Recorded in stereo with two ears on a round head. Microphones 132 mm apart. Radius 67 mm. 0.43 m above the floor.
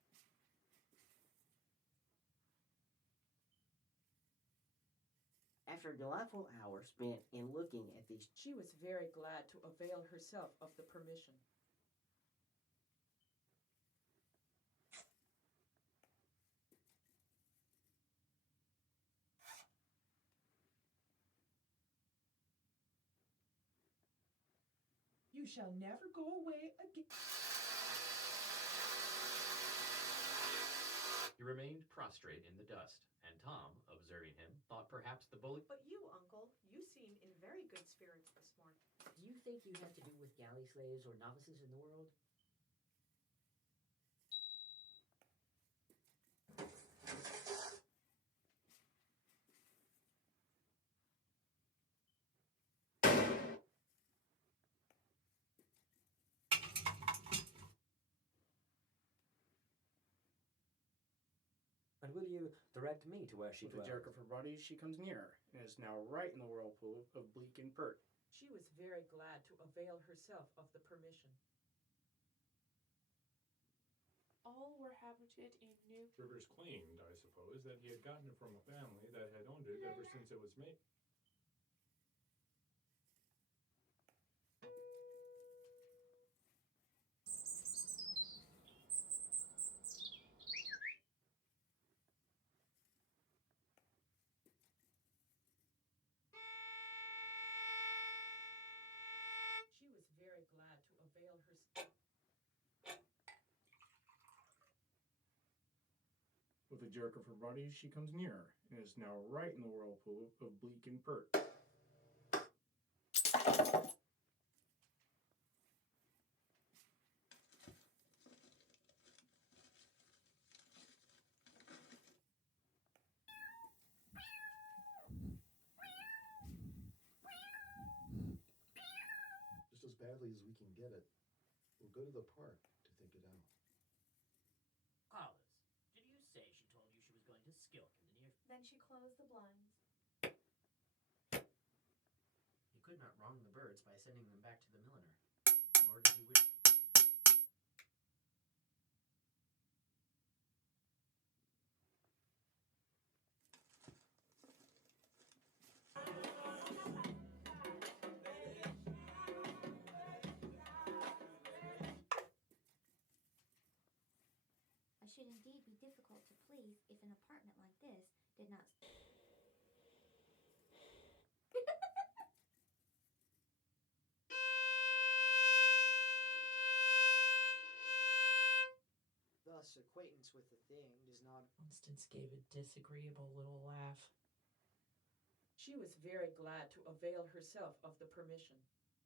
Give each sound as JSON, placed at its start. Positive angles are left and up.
{"t": 5.7, "sound": "a man speaking", "side_deg": 20, "distance_m": 0.8}
{"t": 8.4, "sound": "a woman speaking", "side_deg": 25, "distance_m": 0.8}
{"t": 14.9, "sound": "tearing paper", "side_deg": -15, "distance_m": 0.8}
{"t": 19.4, "sound": "a zipper", "side_deg": -50, "distance_m": 1.4}
{"t": 25.3, "sound": "a woman speaking", "side_deg": -55, "distance_m": 1.8}
{"t": 27.1, "sound": "sawing", "side_deg": -20, "distance_m": 0.9}
{"t": 31.4, "sound": "a man speaking", "side_deg": -10, "distance_m": 1.5}
{"t": 35.7, "sound": "a woman speaking", "side_deg": 5, "distance_m": 1.1}
{"t": 37.8, "sound": "chopping", "side_deg": -60, "distance_m": 1.0}
{"t": 39.2, "sound": "a man speaking", "side_deg": -30, "distance_m": 1.1}
{"t": 44.3, "sound": "a chime", "side_deg": 35, "distance_m": 1.0}
{"t": 46.5, "sound": "crushing", "side_deg": -25, "distance_m": 1.0}
{"t": 53.0, "sound": "a door slam", "side_deg": 60, "distance_m": 0.9}
{"t": 56.5, "sound": "a rattle", "side_deg": -40, "distance_m": 1.6}
{"t": 62.0, "sound": "a man speaking", "side_deg": -20, "distance_m": 0.8}
{"t": 63.6, "sound": "a man speaking", "side_deg": -25, "distance_m": 0.7}
{"t": 68.3, "sound": "a woman speaking", "side_deg": -20, "distance_m": 1.2}
{"t": 74.4, "sound": "a woman speaking", "side_deg": -40, "distance_m": 1.6}
{"t": 76.2, "sound": "a man speaking", "side_deg": -40, "distance_m": 1.3}
{"t": 79.7, "sound": "a child speaking", "side_deg": -65, "distance_m": 1.8}
{"t": 84.6, "sound": "a guitar", "side_deg": -70, "distance_m": 1.5}
{"t": 87.3, "sound": "a bird", "side_deg": -70, "distance_m": 1.7}
{"t": 90.5, "sound": "a bird", "side_deg": 75, "distance_m": 0.9}
{"t": 96.3, "sound": "a violin", "side_deg": 20, "distance_m": 1.2}
{"t": 99.7, "sound": "a woman speaking", "side_deg": -45, "distance_m": 1.9}
{"t": 101.8, "sound": "ticking", "side_deg": -5, "distance_m": 1.1}
{"t": 103.3, "sound": "a clink", "side_deg": -15, "distance_m": 0.8}
{"t": 106.7, "sound": "a man speaking", "side_deg": -30, "distance_m": 1.5}
{"t": 111.3, "sound": "a clap", "side_deg": 60, "distance_m": 1.1}
{"t": 113.1, "sound": "breaking glass", "side_deg": 45, "distance_m": 0.7}
{"t": 117.3, "sound": "a drawer", "side_deg": 85, "distance_m": 0.6}
{"t": 123.3, "sound": "a cat meowing", "side_deg": 45, "distance_m": 1.1}
{"t": 129.7, "sound": "a man speaking", "side_deg": 5, "distance_m": 1.5}
{"t": 135.1, "sound": "a man speaking", "side_deg": -15, "distance_m": 1.7}
{"t": 138.4, "sound": "a woman speaking", "side_deg": 40, "distance_m": 1.5}
{"t": 140.2, "sound": "a clap", "side_deg": 45, "distance_m": 1.0}
{"t": 142.7, "sound": "a man speaking", "side_deg": -40, "distance_m": 1.7}
{"t": 145.5, "sound": "hammering", "side_deg": -15, "distance_m": 0.5}
{"t": 147.8, "sound": "a finger snap", "side_deg": 60, "distance_m": 0.9}
{"t": 153.5, "sound": "a drawer", "side_deg": -20, "distance_m": 0.5}
{"t": 155.9, "sound": "singing", "side_deg": -65, "distance_m": 0.9}
{"t": 162.1, "sound": "a splash", "side_deg": -45, "distance_m": 1.7}
{"t": 165.0, "sound": "a woman speaking", "side_deg": 15, "distance_m": 0.9}
{"t": 168.8, "sound": "breathing", "side_deg": 35, "distance_m": 0.6}
{"t": 171.5, "sound": "a giggle", "side_deg": 10, "distance_m": 0.8}
{"t": 174.3, "sound": "a violin", "side_deg": 55, "distance_m": 0.8}
{"t": 179.4, "sound": "a man speaking", "side_deg": 25, "distance_m": 0.8}
{"t": 181.6, "sound": "a woman speaking", "side_deg": -30, "distance_m": 1.5}
{"t": 185.6, "sound": "a woman speaking", "side_deg": -45, "distance_m": 1.5}